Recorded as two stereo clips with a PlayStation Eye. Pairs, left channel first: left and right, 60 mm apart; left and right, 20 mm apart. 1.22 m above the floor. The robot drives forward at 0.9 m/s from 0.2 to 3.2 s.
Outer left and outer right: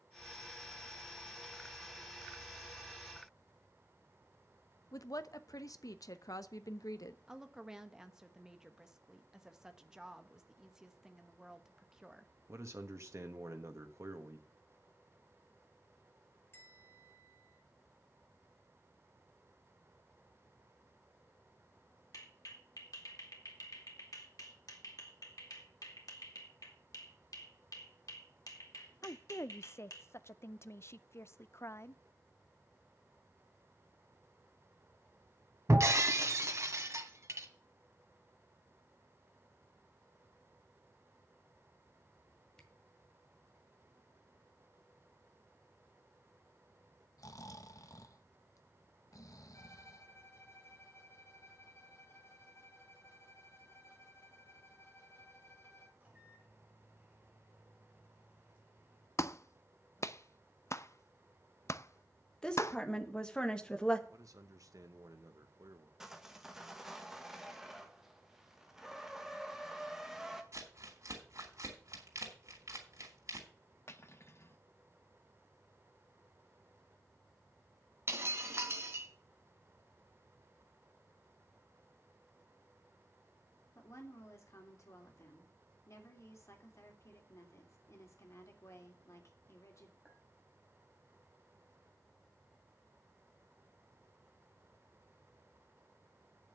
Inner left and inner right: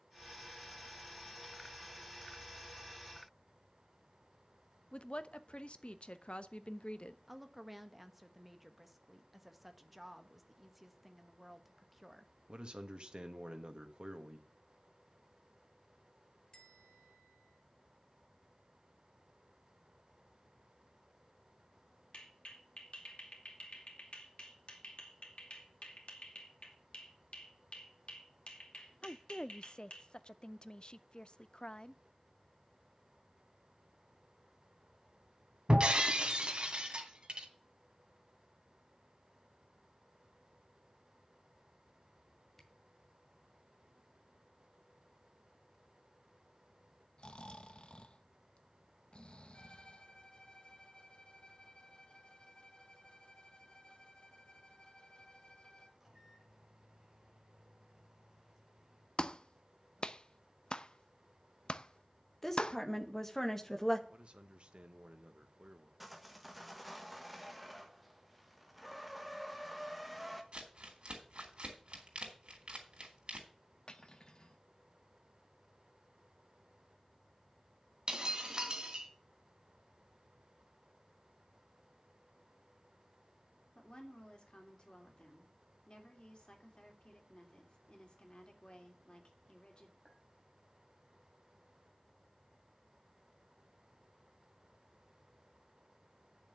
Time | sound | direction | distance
4.9 | a woman speaking | 80° left | 0.9 m
7.3 | a woman speaking | 10° right (ahead or behind) | 1.2 m
12.5 | a man speaking | 55° right (ahead or behind) | 1.3 m
16.5 | a bell | 40° left (ahead or behind) | 4.5 m
22.1 | a clap | 85° left | 2.5 m
29.0 | a woman speaking | 50° left (ahead or behind) | 0.5 m
35.7 | breaking glass | 60° right (ahead or behind) | 1.9 m
42.6 | a camera shutter | 15° left (ahead or behind) | 2 m
47.2 | snoring | 70° left (ahead or behind) | 0.8 m
49.5 | a violin | 50° left (ahead or behind) | 1.8 m
56.0 | a microwave | 20° right (ahead or behind) | 3.5 m
59.2 | a clap | 55° left (ahead or behind) | 0.6 m
62.4 | a woman speaking | 15° left (ahead or behind) | 1.7 m
64.1 | a man speaking | 75° right (ahead or behind) | 1.4 m
66.0 | sawing | 5° right (ahead or behind) | 1.7 m
70.5 | crumpling | 65° right (ahead or behind) | 4 m
73.9 | cutlery clinking | 50° left (ahead or behind) | 1.1 m
78.1 | breaking glass | 45° right (ahead or behind) | 2.5 m
83.8 | a woman speaking | 60° left (ahead or behind) | 3 m
90.0 | a clink | 10° right (ahead or behind) | 6.5 m